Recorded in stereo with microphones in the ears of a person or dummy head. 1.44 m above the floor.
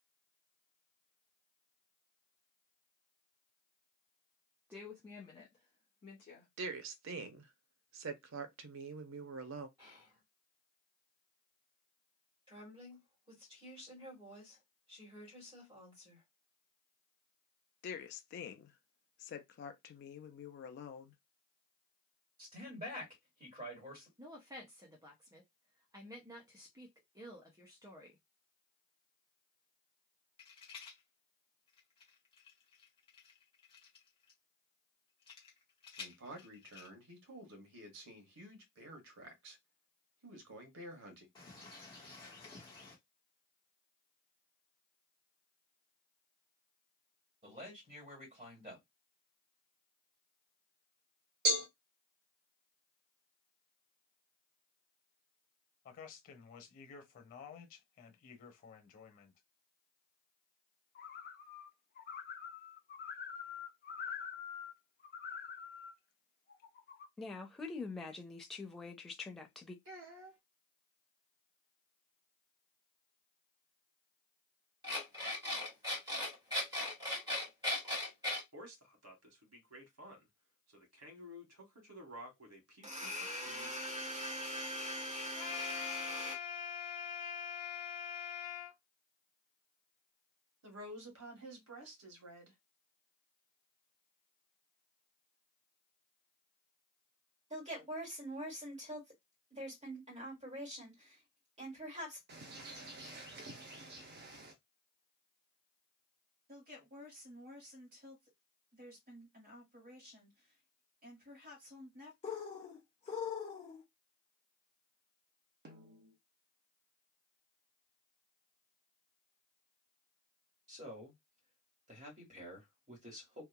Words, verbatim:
Stay with me a minute. Mitya. "Dearest thing," said Clark to me when we were alone. Trembling, with tears in her voice, she heard herself answer. "Dearest thing," said Clark to me when we were alone. "Stand back!" he cried hoarsely. "No offense," said the blacksmith. "I meant not to speak ill of your story." When Pod returned, he told him he had seen huge bear tracks. He was going bear hunting. The ledge near where we climbed up. Augustine was eager for knowledge and eager for enjoyment. Now, who do you imagine these two voyagers turned out to be? Horse thought this would be great fun, so the kangaroo took her to the rock where they peeked into the trees. The rose upon his breast is red. He'll get worse and worse until th- there's been an operation, and perhaps... He'll get worse and worse until th- there's been an operation, and perhaps he'll never... So, the happy pair, with this hope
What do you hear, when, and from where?
4.7 s a woman speaking: 5° right (ahead or behind), 0.5 m; by 6.5 s 50° left (ahead or behind), 1.3 m
6.6 s a woman speaking: 70° right (ahead or behind), 0.5 m
9.8 s whispering: 15° right (ahead or behind), 1.3 m
12.5 s a woman speaking: 25° right (ahead or behind), 1.6 m
17.8 s a woman speaking: 55° left (ahead or behind), 0.6 m
22.4 s a man speaking: 30° right (ahead or behind), 1.8 m
24.2 s a woman speaking: 15° right (ahead or behind), 0.6 m
30.4 s a rattle: 25° left (ahead or behind), 0.7 m
36.0 s a man speaking: 75° right (ahead or behind), 1.1 m
41.4 s a bird: 25° left (ahead or behind), 1.1 m
47.4 s a man speaking: 30° right (ahead or behind), 1.8 m
51.5 s a cowbell: 55° right (ahead or behind), 1.4 m
55.9 s a man speaking: 45° left (ahead or behind), 1.0 m
61.0 s a bird: 45° left (ahead or behind), 0.5 m
67.2 s a woman speaking: 5° left (ahead or behind), 0.5 m
69.8 s a child speaking: 65° right (ahead or behind), 1.2 m
74.8 s an alarm clock: 20° right (ahead or behind), 1.7 m
78.5 s a man speaking: 85° right, 1.2 m
82.8 s a blender: 35° right (ahead or behind), 0.7 m
85.3 s a trumpet: 35° left (ahead or behind), 1.2 m
90.6 s a woman speaking: 85° right, 1.2 m
97.5 s a woman speaking: 30° right (ahead or behind), 1.6 m
102.3 s a bird: 50° right (ahead or behind), 0.6 m
106.5 s a woman speaking: 45° right (ahead or behind), 1.6 m
112.2 s a bird: 35° left (ahead or behind), 0.9 m
115.7 s a snare drum: 50° right (ahead or behind), 0.5 m
120.7 s a man speaking: 35° right (ahead or behind), 1.6 m